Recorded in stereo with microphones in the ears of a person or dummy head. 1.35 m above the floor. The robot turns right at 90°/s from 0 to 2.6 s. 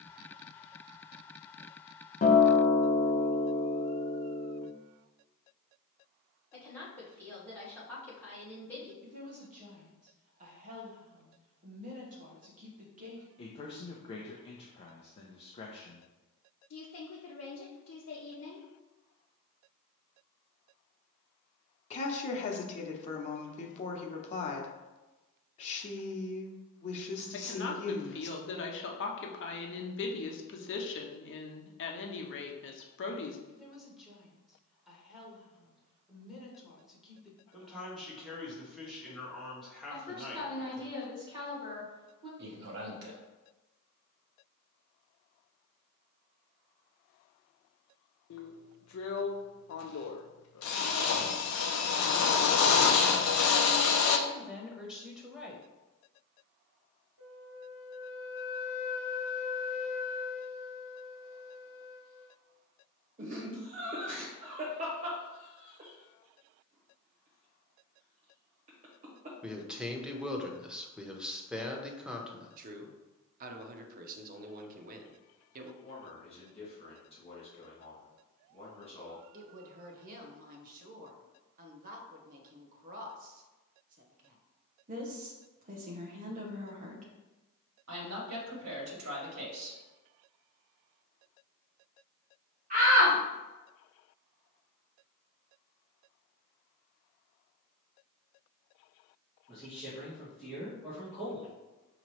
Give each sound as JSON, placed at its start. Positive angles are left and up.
{"t": 2.2, "sound": "a guitar", "azimuth_deg": 115, "distance_m": 0.6}
{"t": 6.5, "sound": "a woman speaking", "side_deg": 10, "distance_m": 1.5}
{"t": 9.0, "sound": "a woman speaking", "side_deg": -35, "distance_m": 1.2}
{"t": 13.4, "sound": "a man speaking", "side_deg": 30, "distance_m": 0.6}
{"t": 16.7, "sound": "a woman speaking", "side_deg": 65, "distance_m": 0.8}
{"t": 21.9, "sound": "a woman speaking", "side_deg": 35, "distance_m": 0.8}
{"t": 27.3, "sound": "a woman speaking", "side_deg": 60, "distance_m": 0.7}
{"t": 33.5, "sound": "a woman speaking", "side_deg": 0, "distance_m": 0.8}
{"t": 37.5, "sound": "a man speaking", "side_deg": 5, "distance_m": 1.4}
{"t": 39.9, "sound": "a woman speaking", "side_deg": -20, "distance_m": 2.0}
{"t": 42.4, "sound": "a man speaking", "side_deg": -65, "distance_m": 0.7}
{"t": 48.3, "sound": "a drill", "side_deg": 80, "distance_m": 0.5}
{"t": 54.3, "sound": "a woman speaking", "side_deg": -5, "distance_m": 0.8}
{"t": 57.2, "sound": "a flute", "side_deg": -70, "distance_m": 1.6}
{"t": 63.2, "sound": "laughter", "side_deg": -35, "distance_m": 0.6}
{"t": 69.4, "sound": "a man speaking", "side_deg": -5, "distance_m": 0.7}
{"t": 72.6, "sound": "a man speaking", "side_deg": -50, "distance_m": 0.7}
{"t": 75.8, "sound": "a man speaking", "side_deg": 35, "distance_m": 2.0}
{"t": 79.3, "sound": "a woman speaking", "side_deg": -45, "distance_m": 0.9}
{"t": 84.9, "sound": "a woman speaking", "side_deg": -35, "distance_m": 0.8}
{"t": 87.9, "sound": "a woman speaking", "side_deg": -75, "distance_m": 1.5}
{"t": 92.7, "sound": "a shout", "side_deg": -35, "distance_m": 1.1}
{"t": 99.5, "sound": "a man speaking", "side_deg": 5, "distance_m": 2.0}